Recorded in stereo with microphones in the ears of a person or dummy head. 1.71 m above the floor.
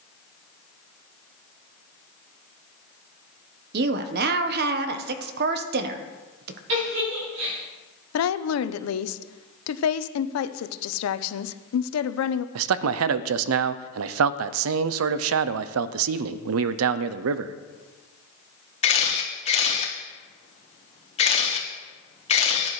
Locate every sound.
3.7 s a woman speaking: 50° right (ahead or behind), 0.9 m
6.7 s a giggle: 90° right, 4.5 m
8.1 s a woman speaking: 75° left (ahead or behind), 0.7 m
12.6 s a man speaking: 75° right (ahead or behind), 0.5 m
18.8 s a camera shutter: 25° left (ahead or behind), 1.3 m